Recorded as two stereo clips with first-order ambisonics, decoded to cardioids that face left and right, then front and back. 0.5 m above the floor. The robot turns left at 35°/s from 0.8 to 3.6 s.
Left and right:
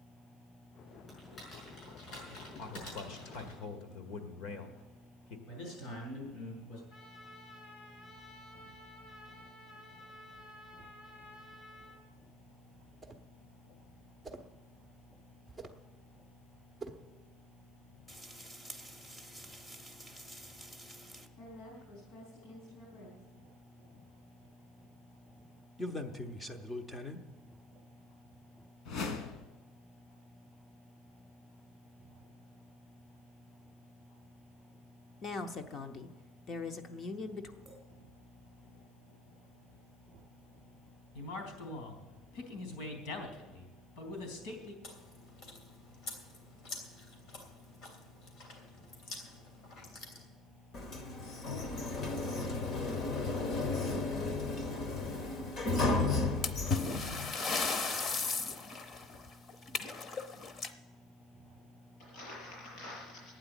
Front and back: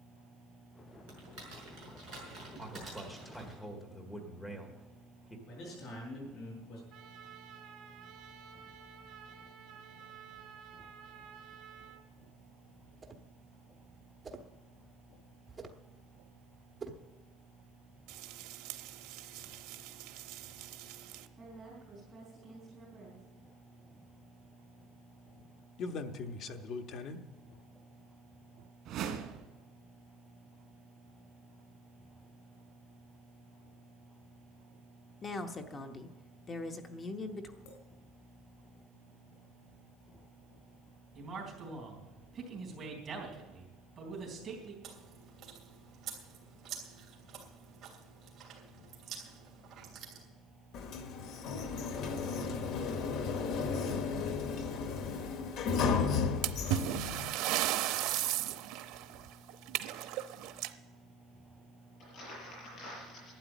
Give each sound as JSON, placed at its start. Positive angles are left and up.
{"t": 1.1, "sound": "typing on a keyboard", "azimuth_deg": 170, "distance_m": 6.0}
{"t": 2.6, "sound": "a man speaking", "azimuth_deg": 110, "distance_m": 1.9}
{"t": 5.5, "sound": "a man speaking", "azimuth_deg": 45, "distance_m": 7.0}
{"t": 6.9, "sound": "a trumpet", "azimuth_deg": 130, "distance_m": 3.0}
{"t": 13.0, "sound": "a whoosh", "azimuth_deg": -160, "distance_m": 1.0}
{"t": 18.1, "sound": "frying", "azimuth_deg": 175, "distance_m": 0.9}
{"t": 21.4, "sound": "a woman speaking", "azimuth_deg": 105, "distance_m": 5.0}
{"t": 25.8, "sound": "a man speaking", "azimuth_deg": 10, "distance_m": 0.9}
{"t": 28.9, "sound": "a whoosh", "azimuth_deg": 135, "distance_m": 1.2}
{"t": 35.2, "sound": "a woman speaking", "azimuth_deg": 50, "distance_m": 0.9}
{"t": 37.6, "sound": "a clink", "azimuth_deg": 0, "distance_m": 4.0}
{"t": 41.1, "sound": "a man speaking", "azimuth_deg": 110, "distance_m": 3.5}
{"t": 44.8, "sound": "chewing", "azimuth_deg": 125, "distance_m": 3.0}
{"t": 50.7, "sound": "a sliding door", "azimuth_deg": 30, "distance_m": 1.1}
{"t": 56.4, "sound": "a splash", "azimuth_deg": 155, "distance_m": 0.7}
{"t": 62.0, "sound": "crumpling", "azimuth_deg": 50, "distance_m": 6.5}